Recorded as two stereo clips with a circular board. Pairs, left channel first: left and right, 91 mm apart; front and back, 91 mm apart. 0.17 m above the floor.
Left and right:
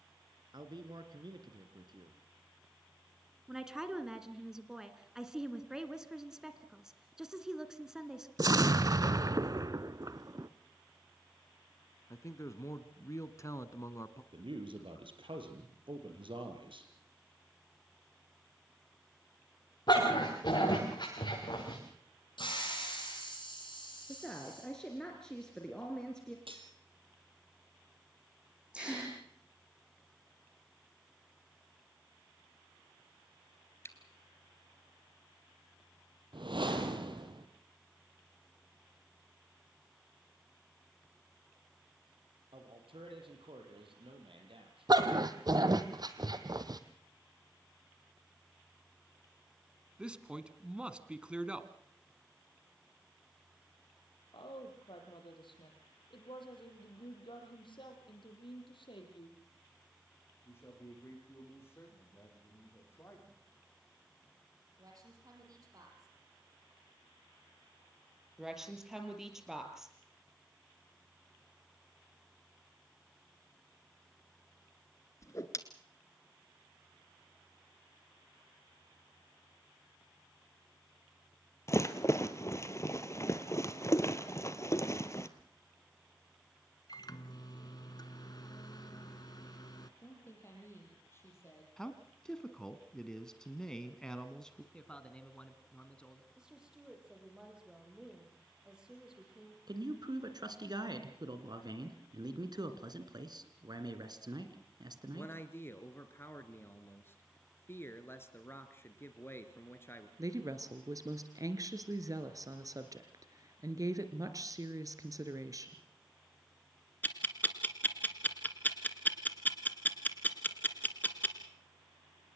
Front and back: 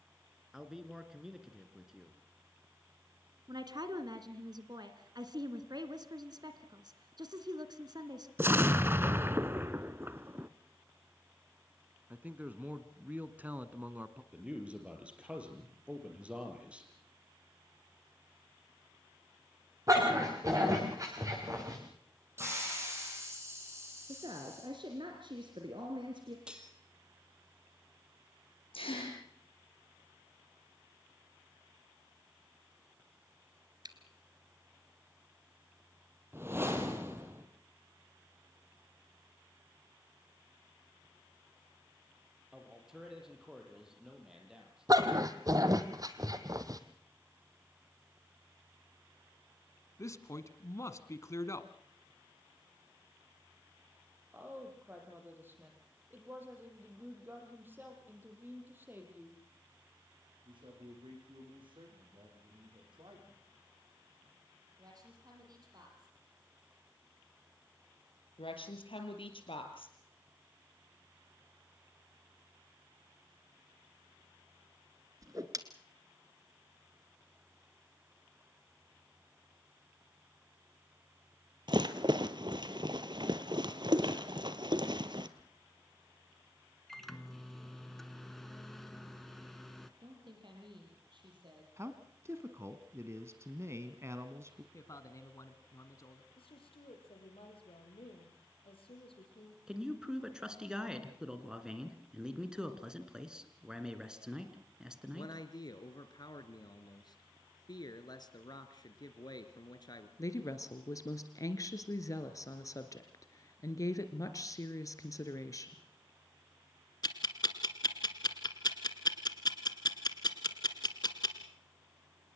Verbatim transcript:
I'll be more communicative with you. When I try to imagine him as a boy, I see him with gray whiskers and spectacles, just as he looks in Sunday school. I think there's more real talent among our public. The news about his cousin opened his eyes. Besides, I should not choose for the all man's gift. Of alternatives and corridors, no man down. This point must be cleared up. Oh, cried Mother de Smet, it was as if the good God himself intervened to save you. We shall be a great deal more certain that we have tried it. Directions come with each box. Directions come with each box. How difficult it is to name animals. Here, Father, name of one of Norman's old. Mister Stewart said we might as well move as soon as we can. Can you prove a trusty guide, little Glavane, and lead me to a pleasant place where I may rest tonight? Ask tonight. One idea overpowered me almost. Fear lest the rock should give way from which I. Lady Russell was most anxiously zealous on the subject, and gave it much serious consideration.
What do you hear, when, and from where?
0.5 s a man speaking: 95° right, 2.5 m
3.5 s a woman speaking: 170° right, 2 m
8.4 s an explosion: 120° right, 0.7 m
12.1 s a man speaking: 120° left, 1.3 m
14.3 s a man speaking: 105° right, 4 m
19.9 s a dog barking: 125° left, 8 m
22.4 s a hiss: 120° left, 7.5 m
24.1 s a woman speaking: 170° left, 2.5 m
26.5 s cutlery clinking: 100° right, 2.5 m
28.7 s a gasp: 10° right, 6.5 m
33.9 s chewing: 150° left, 1.6 m
36.3 s a whoosh: 115° right, 2.5 m
42.5 s a man speaking: 95° right, 5.5 m
44.9 s a dog barking: 130° right, 1.5 m
50.0 s a man speaking: 20° right, 1.4 m
54.3 s a woman speaking: 115° left, 5.5 m
60.5 s a man speaking: 155° left, 8 m
64.8 s a woman speaking: 135° right, 6.5 m
68.4 s a woman speaking: 5° right, 4 m
75.2 s a whoosh: 140° left, 1.4 m
81.7 s a rattle: 145° left, 1.1 m
85.4 s a squeak: 125° right, 3.5 m
86.9 s a microwave: 85° left, 1.2 m
90.0 s a woman speaking: 150° left, 5.5 m
91.8 s a man speaking: 165° left, 1.2 m
94.7 s a man speaking: 20° left, 1.9 m
96.4 s a woman speaking: 10° right, 6 m
99.7 s a man speaking: 100° right, 2.5 m
105.1 s a man speaking: 30° left, 2 m
110.2 s a woman speaking: 45° right, 2.5 m
117.0 s ticking: 25° left, 1.8 m